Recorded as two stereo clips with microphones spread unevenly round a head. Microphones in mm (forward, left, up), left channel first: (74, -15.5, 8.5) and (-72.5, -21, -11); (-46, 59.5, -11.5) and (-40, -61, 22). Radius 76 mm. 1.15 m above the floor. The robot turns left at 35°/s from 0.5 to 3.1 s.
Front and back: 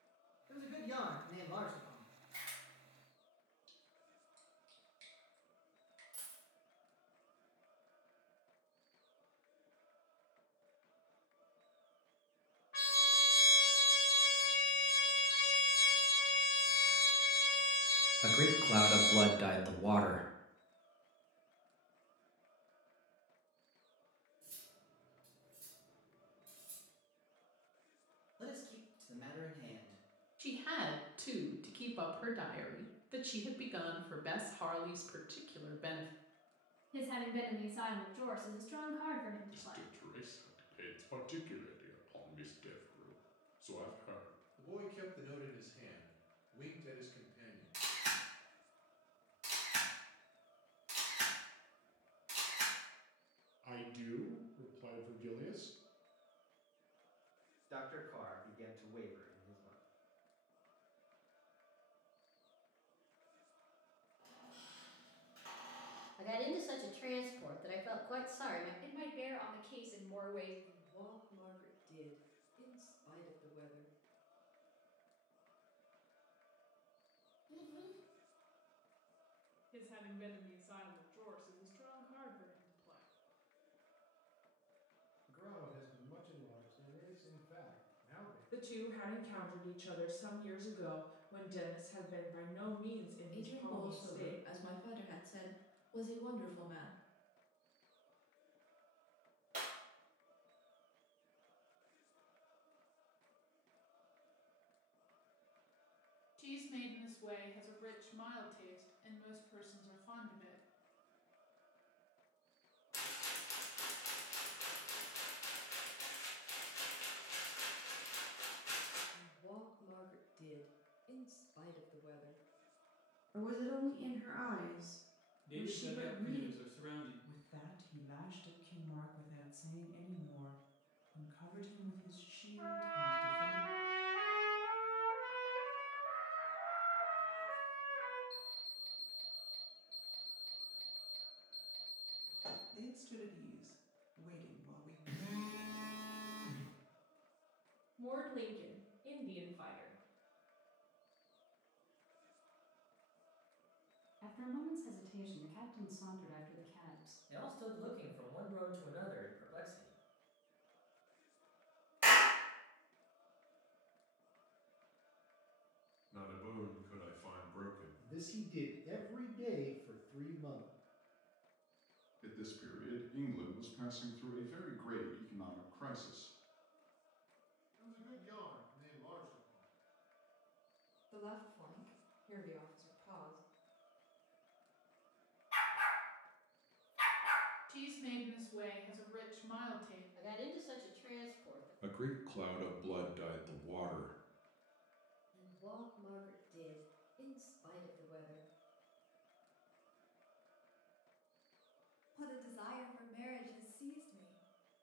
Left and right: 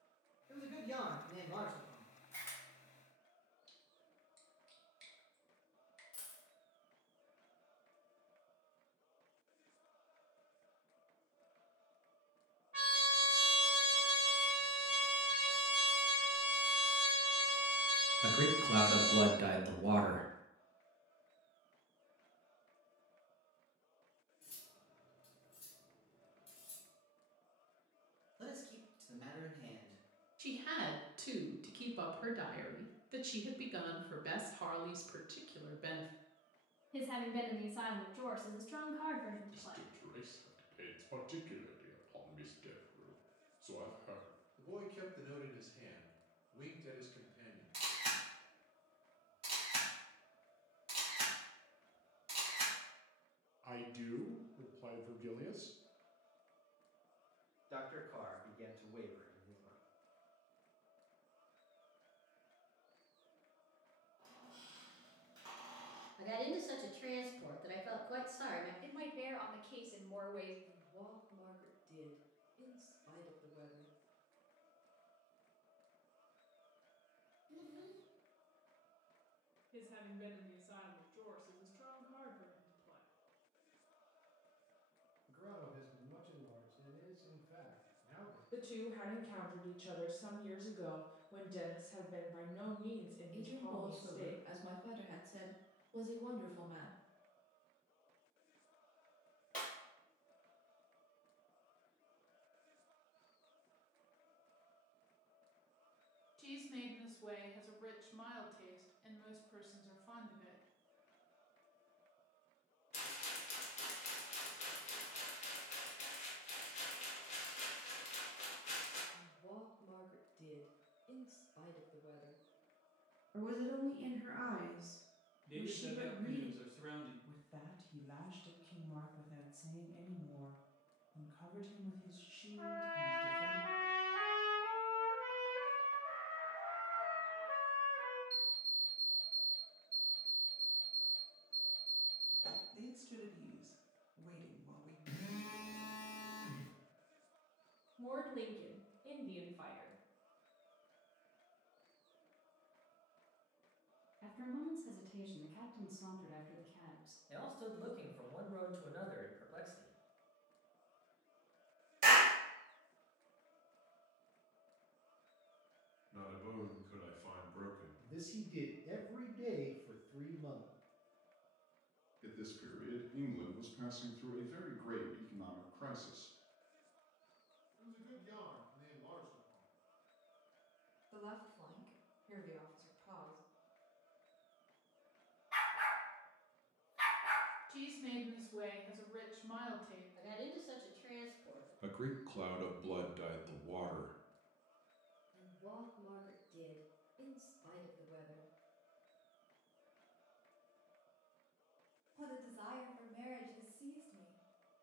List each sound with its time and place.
0.5 s a man speaking: 5° left, 1.1 m; by 2.0 s 50° right, 1.1 m
2.3 s a camera shutter: 145° left, 0.8 m; by 2.6 s 135° left, 0.8 m
3.7 s a splash: 170° right, 1.3 m
6.1 s a dropped coin: 130° left, 0.5 m
12.7 s a trumpet: 30° right, 0.8 m
18.2 s a man speaking: 90° right, 0.6 m
24.4 s cutlery clinking: 145° left, 0.9 m
28.4 s a man speaking: 135° right, 1.0 m
30.4 s a woman speaking: 100° right, 0.7 m
36.9 s a woman speaking: 170° right, 1.4 m
39.5 s a man speaking: 40° right, 0.7 m
44.6 s a man speaking: 145° right, 1.9 m
47.7 s a camera shutter: 135° right, 1.0 m
53.6 s a man speaking: 165° right, 0.7 m
57.7 s a man speaking: 130° right, 1.8 m
64.2 s a squeak: 145° right, 1.2 m
66.2 s a woman speaking: 75° right, 1.0 m
68.8 s a woman speaking: 150° right, 2.0 m
70.6 s a woman speaking: 40° right, 0.8 m
77.5 s a child speaking: 60° right, 0.6 m
79.7 s a woman speaking: 95° right, 1.3 m
85.3 s a man speaking: 80° right, 0.7 m
88.5 s a woman speaking: 20° left, 0.6 m
93.3 s a woman speaking: 35° right, 0.9 m
99.5 s breaking glass: 170° right, 1.4 m
106.4 s a woman speaking: 30° left, 0.6 m
112.9 s a rattle: 55° left, 0.6 m
119.1 s a woman speaking: 45° left, 0.6 m
123.3 s a woman speaking: 120° right, 0.6 m
125.5 s a man speaking: 20° left, 0.7 m
127.2 s a woman speaking: 15° left, 0.8 m
132.6 s a trumpet: 125° right, 1.2 m
138.3 s an alarm clock: 80° right, 1.0 m
142.7 s a woman speaking: 135° right, 0.9 m
145.1 s a phone buzzing: 100° left, 0.5 m
148.0 s a woman speaking: 155° right, 1.7 m
154.2 s a woman speaking: 90° right, 1.4 m
157.3 s a man speaking: straight behind, 1.2 m
162.0 s a clap: 100° right, 1.4 m
166.1 s a man speaking: 80° right, 1.3 m
168.0 s a man speaking: 115° right, 0.8 m
172.2 s a man speaking: 95° right, 1.5 m
177.8 s a man speaking: 105° right, 1.1 m
181.1 s a woman speaking: 135° right, 1.1 m
185.5 s a dog barking: 15° right, 0.7 m
187.7 s a woman speaking: 10° left, 0.8 m
190.2 s a woman speaking: 130° right, 1.5 m
191.8 s a man speaking: 130° right, 0.6 m
195.3 s a woman speaking: 80° right, 1.1 m
202.2 s a woman speaking: 30° right, 0.7 m